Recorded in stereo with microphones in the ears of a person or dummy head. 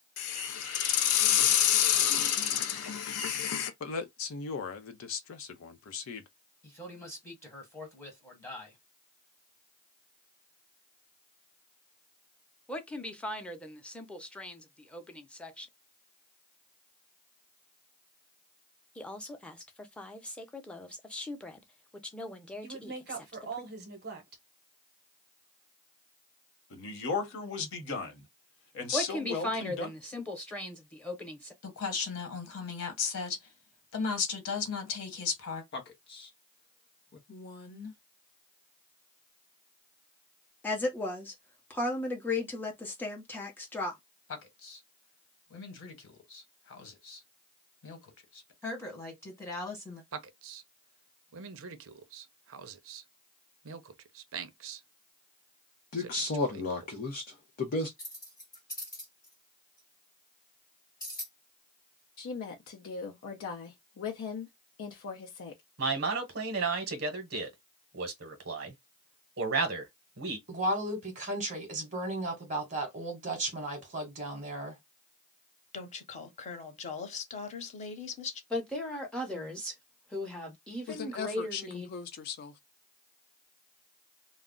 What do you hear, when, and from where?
0.2 s a hiss: 75° left (ahead or behind), 0.5 m
3.8 s a man speaking: 65° left (ahead or behind), 0.6 m
6.6 s a man speaking: 10° left (ahead or behind), 1.3 m
12.7 s a woman speaking: 5° left (ahead or behind), 0.7 m
18.9 s a woman speaking: 5° left (ahead or behind), 0.6 m
22.6 s a woman speaking: 50° right (ahead or behind), 0.9 m
26.7 s a man speaking: 70° left (ahead or behind), 1.1 m
28.9 s a woman speaking: 10° left (ahead or behind), 0.8 m
31.6 s a woman speaking: 75° left (ahead or behind), 1.3 m
35.7 s a man speaking: 55° left (ahead or behind), 1.1 m
37.3 s a woman speaking: 50° left (ahead or behind), 1.0 m
40.6 s a woman speaking: 10° left (ahead or behind), 0.7 m
44.3 s a man speaking: 70° left (ahead or behind), 1.4 m
48.6 s a woman speaking: 15° left (ahead or behind), 1.4 m
50.1 s a man speaking: 65° right (ahead or behind), 0.6 m
55.9 s a man speaking: 45° left (ahead or behind), 0.6 m
58.0 s keys jangling: 15° left (ahead or behind), 1.0 m
62.2 s a woman speaking: 70° left (ahead or behind), 0.6 m
65.8 s a man speaking: 55° right (ahead or behind), 1.0 m
70.5 s a woman speaking: 40° right (ahead or behind), 1.0 m
75.7 s a woman speaking: 40° left (ahead or behind), 1.0 m
78.5 s a woman speaking: 5° left (ahead or behind), 0.9 m
80.9 s a woman speaking: 55° left (ahead or behind), 0.7 m